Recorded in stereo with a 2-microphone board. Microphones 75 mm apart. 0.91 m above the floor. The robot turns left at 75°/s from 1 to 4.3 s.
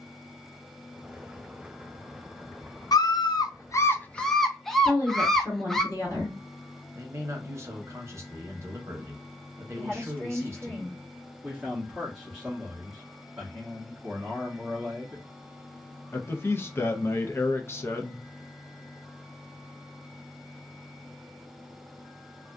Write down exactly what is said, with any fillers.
Slowly drift from one to the other. They may not do so consciously and deliberately, but they we will had a surely strange cease dream. to. We found parts of some bodies, a hand or an arm or a leg. At the feast that night, Eric said,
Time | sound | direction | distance
2.9 | a scream | 110° left | 0.5 m
4.8 | a woman speaking | 50° left (ahead or behind) | 1.9 m
6.9 | a man speaking | 35° right (ahead or behind) | 0.7 m
9.7 | a woman speaking | 30° left (ahead or behind) | 1.5 m
11.4 | a man speaking | 5° right (ahead or behind) | 0.9 m
16.1 | a man speaking | 35° left (ahead or behind) | 0.5 m